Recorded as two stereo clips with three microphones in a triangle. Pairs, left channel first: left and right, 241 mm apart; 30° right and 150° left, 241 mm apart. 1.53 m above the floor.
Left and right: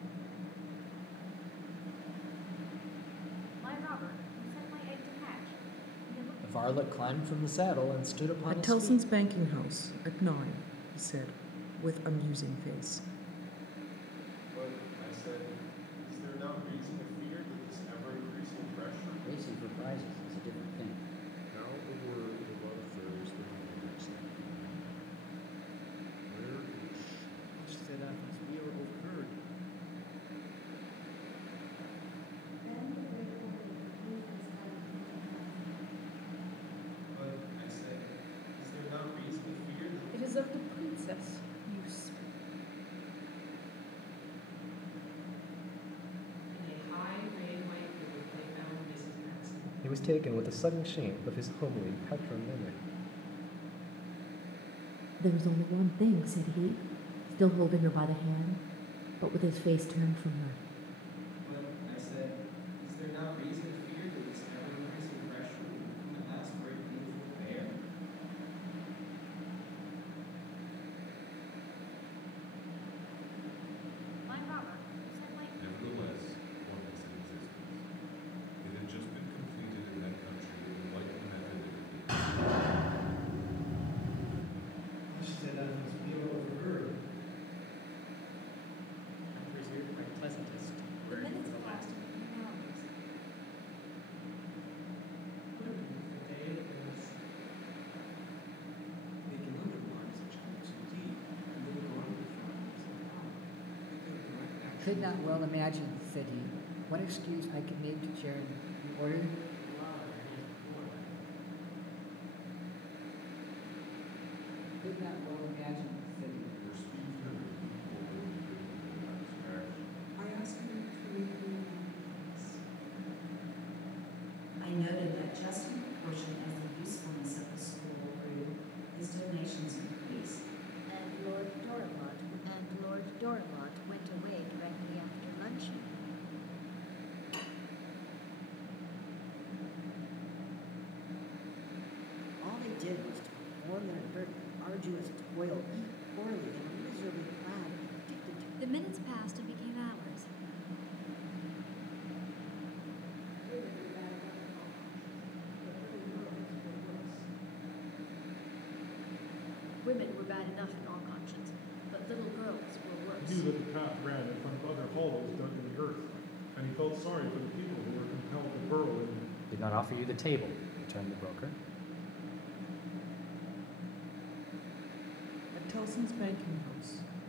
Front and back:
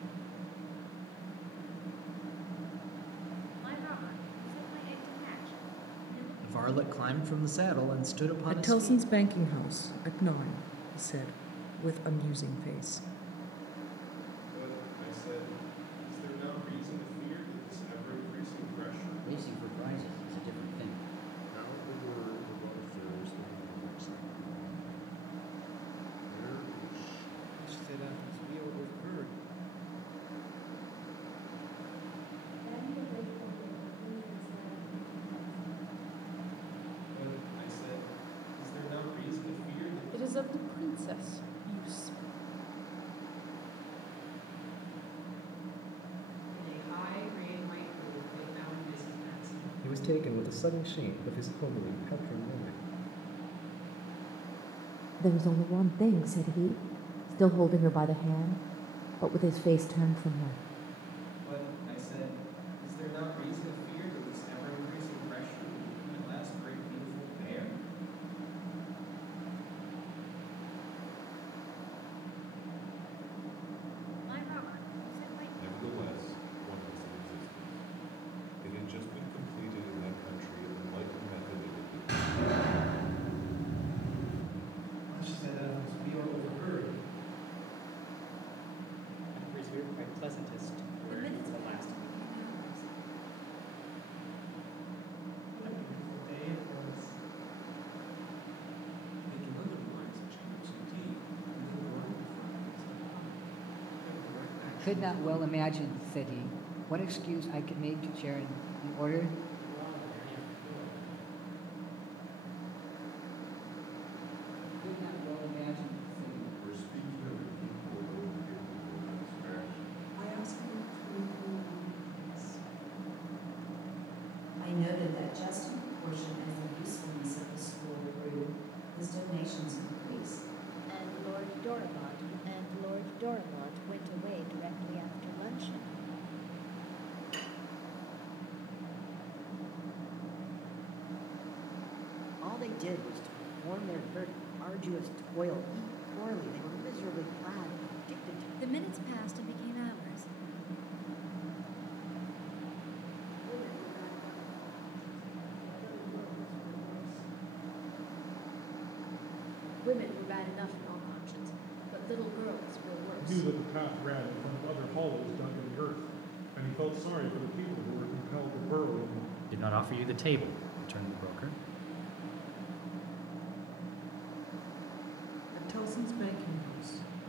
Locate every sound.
3.6 s a woman speaking: 170° right, 2 m
6.4 s a man speaking: 155° left, 1.0 m
8.5 s a woman speaking: 65° right, 0.7 m
14.5 s a man speaking: 160° right, 5 m
19.2 s a man speaking: 160° left, 1.0 m
21.5 s a man speaking: 55° right, 1.3 m
27.6 s a man speaking: 115° left, 1.1 m
32.6 s a woman speaking: 110° left, 7 m
37.1 s a man speaking: 80° right, 4.5 m
40.1 s a woman speaking: 135° right, 1.1 m
46.5 s a woman speaking: 125° left, 8.5 m
49.8 s a man speaking: 5° right, 0.9 m
55.2 s a woman speaking: 105° right, 0.5 m
61.5 s a man speaking: 115° right, 7 m
74.2 s a woman speaking: 75° right, 1.7 m
75.6 s a man speaking: 100° left, 3 m
82.1 s a door slam: 75° right, 2 m
85.1 s a man speaking: 125° left, 8.5 m
89.3 s a man speaking: 90° left, 1.8 m
91.1 s a woman speaking: 160° right, 3.5 m
95.5 s a woman speaking: 130° left, 9 m
99.3 s a man speaking: 140° left, 2 m
104.7 s a man speaking: 115° right, 1.2 m
109.6 s a man speaking: 95° left, 6 m
114.6 s a man speaking: 145° right, 3 m
116.6 s a man speaking: 135° left, 7 m
120.2 s a woman speaking: 135° right, 4.5 m
124.6 s a woman speaking: 100° left, 5 m
130.9 s a woman speaking: 125° right, 2.5 m
132.4 s a woman speaking: 95° left, 0.7 m
137.3 s dishes clattering: 155° left, 1.2 m
142.4 s a man speaking: 125° right, 1.5 m
148.6 s a woman speaking: 70° right, 0.9 m
153.4 s a woman speaking: 160° right, 4 m
159.8 s a woman speaking: 105° left, 1.3 m
163.2 s a man speaking: 115° left, 1.2 m
169.5 s a man speaking: 165° left, 0.9 m
175.5 s a woman speaking: 60° right, 1.7 m